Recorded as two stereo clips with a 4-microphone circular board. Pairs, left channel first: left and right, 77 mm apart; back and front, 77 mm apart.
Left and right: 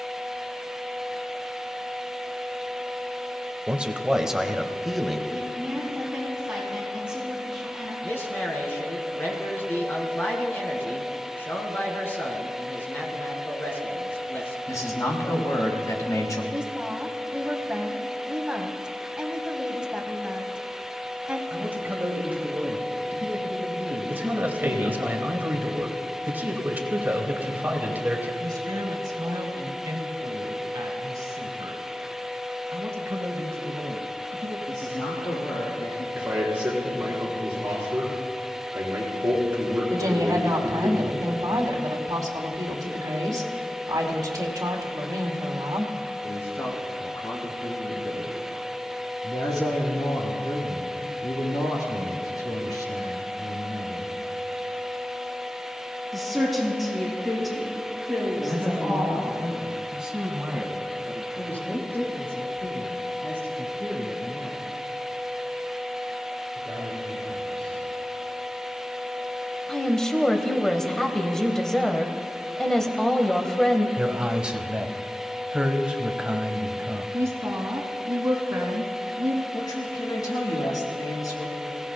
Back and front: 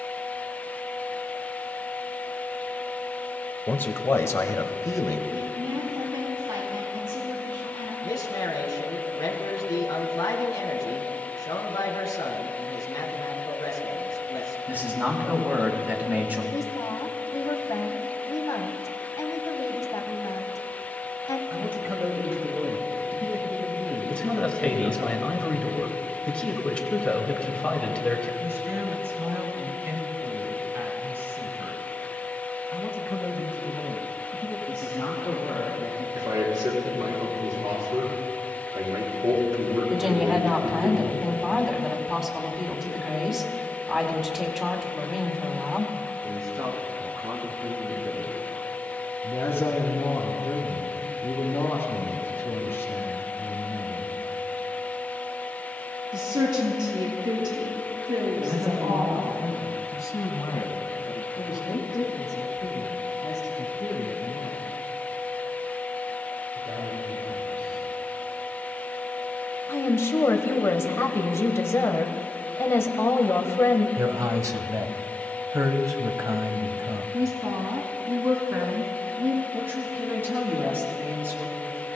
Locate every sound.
3.7 s a man speaking: 145° right, 1.0 m; by 5.2 s straight behind, 1.5 m
5.3 s a woman speaking: 10° right, 6 m
8.0 s a man speaking: 150° left, 2.5 m
14.7 s a man speaking: 60° left, 2.5 m
16.5 s a woman speaking: 165° right, 1.7 m
21.5 s a man speaking: 40° right, 1.8 m
24.1 s a man speaking: 125° right, 1.7 m
28.4 s a man speaking: 60° right, 3 m
32.7 s a man speaking: 125° right, 1.8 m
34.7 s a man speaking: 105° left, 5.5 m
36.1 s a man speaking: 20° right, 4.5 m
39.9 s a woman speaking: 80° right, 2.5 m
46.2 s a man speaking: 35° left, 3 m
49.2 s a man speaking: 120° left, 4.5 m
56.1 s a woman speaking: straight ahead, 5 m
58.3 s a man speaking: 20° left, 3.5 m
59.9 s a man speaking: 170° right, 2.5 m
61.4 s a man speaking: 150° left, 3 m
66.5 s a man speaking: 10° left, 6 m
69.7 s a woman speaking: 170° left, 1.3 m
74.0 s a man speaking: 15° right, 1.2 m
77.1 s a woman speaking: 40° right, 3 m
79.5 s a woman speaking: 60° left, 4 m